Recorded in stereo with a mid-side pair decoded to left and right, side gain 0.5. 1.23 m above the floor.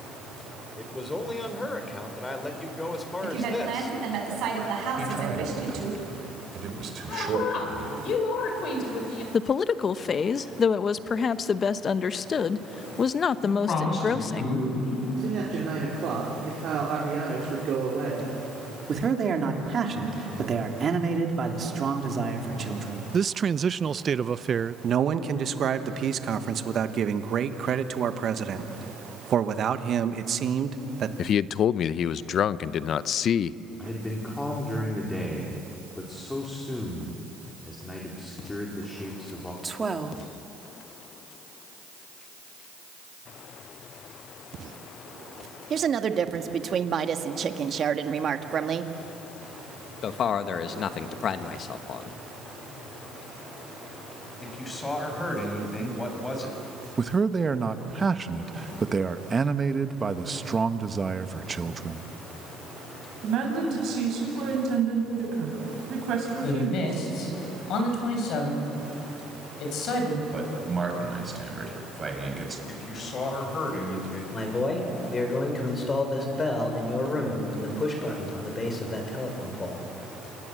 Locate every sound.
0.8 s a man speaking: 20° left, 3.5 m
3.2 s a woman speaking: 70° right, 8 m
5.0 s a man speaking: 55° right, 5 m
7.1 s a woman speaking: 65° left, 5 m
9.3 s a woman speaking: 45° left, 0.9 m
13.4 s a man speaking: 55° left, 9 m
15.2 s a man speaking: 55° right, 4.5 m
18.9 s a man speaking: 40° right, 3.5 m
23.1 s a man speaking: 40° right, 0.6 m
24.8 s a man speaking: 55° right, 1.5 m
31.2 s a man speaking: 55° left, 0.6 m
33.8 s a man speaking: 15° left, 3.5 m
39.6 s a woman speaking: 25° right, 2 m
45.7 s a woman speaking: 45° right, 1.6 m
50.0 s a man speaking: 55° left, 1.5 m
54.4 s a man speaking: 25° left, 6 m
57.0 s a man speaking: 30° right, 1.3 m
63.2 s a woman speaking: 65° right, 8 m
66.4 s a man speaking: 70° left, 6.5 m
70.3 s a man speaking: 25° right, 6.5 m
72.7 s a man speaking: 45° left, 6.5 m
74.3 s a man speaking: 35° left, 6 m